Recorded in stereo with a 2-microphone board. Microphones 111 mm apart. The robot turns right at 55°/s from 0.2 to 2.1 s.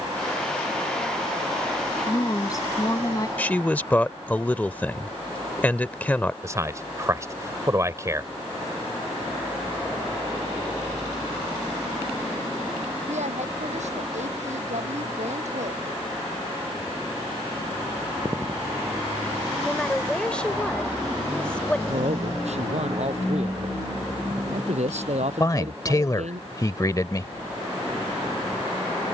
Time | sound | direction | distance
2.1 | a woman speaking | 35° left (ahead or behind) | ?
3.4 | a man speaking | 15° left (ahead or behind) | ?
6.4 | a man speaking | 30° right (ahead or behind) | ?
13.1 | a woman speaking | 85° right | ?
19.6 | a woman speaking | 10° left (ahead or behind) | ?
21.9 | a man speaking | 75° right (ahead or behind) | ?
25.4 | a man speaking | 30° left (ahead or behind) | ?